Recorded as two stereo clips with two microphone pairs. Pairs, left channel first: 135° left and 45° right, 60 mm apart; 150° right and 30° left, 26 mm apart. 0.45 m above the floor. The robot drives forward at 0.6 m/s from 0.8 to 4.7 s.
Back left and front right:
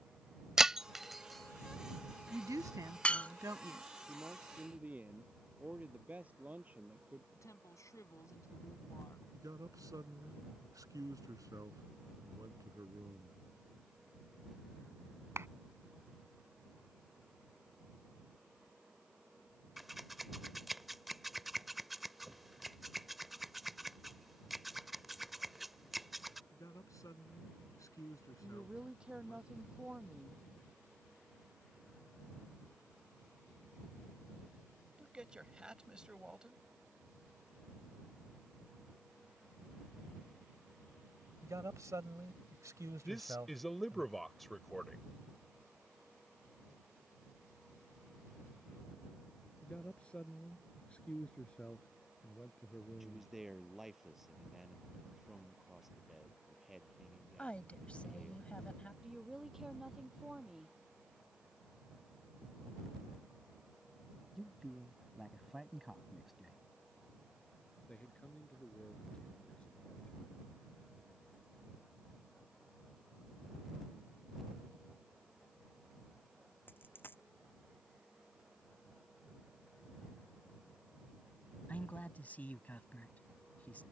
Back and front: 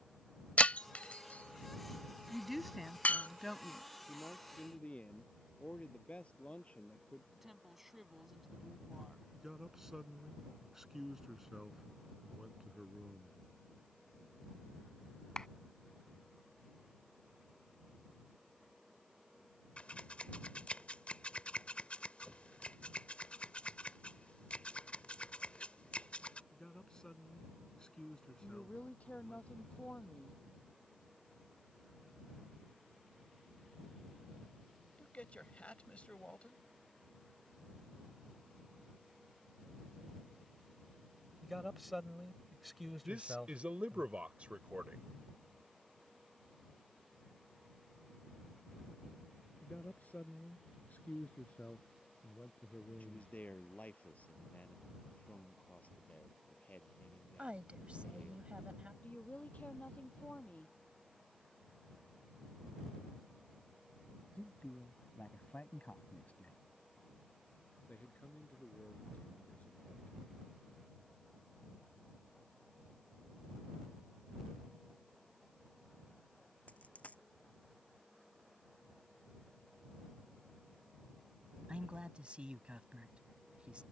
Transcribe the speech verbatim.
You do stand firm, don't you? She marched into the inn, ordered the best luncheon that could... Temple shrivels into the boudoir. Got up suddenly, excused herself, and went to her room. Got up suddenly, excused herself. You really care nothing for me. Get your hat, Mister Walton? Got up suddenly, excused this herself. This is a LibriVox recording. Got up suddenly, excused herself, and went to her room. She was there, lifeless in the mannequin thrown across the bed, her head hanging down. I dare say you haven't after you really care nothing for me. You feel like a frightened cop next day. They had come into her room and disappointed. I'm glad to see you, Cuthbert, she said.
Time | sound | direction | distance
0.6 | breaking glass | 125° right | ?
2.3 | a woman speaking | 55° right | ?
4.1 | a man speaking | 105° right | ?
7.3 | a woman speaking | 110° left | ?
9.3 | a man speaking | 40° right | ?
15.4 | a clap | 85° right | ?
19.8 | scissors | 135° right | ?
26.5 | a man speaking | 155° left | ?
28.4 | a woman speaking | 120° right | ?
35.0 | a man speaking | 120° right | ?
41.4 | a man speaking | 55° right | ?
43.0 | a man speaking | 50° left | ?
49.6 | a man speaking | 155° right | ?
53.0 | a man speaking | 130° right | ?
57.4 | a woman speaking | 70° left | ?
59.0 | a woman speaking | 125° right | ?
64.3 | a man speaking | 130° right | ?
67.9 | a man speaking | 155° right | ?
76.7 | a dropped coin | 170° right | ?
81.7 | a man speaking | 75° left | ?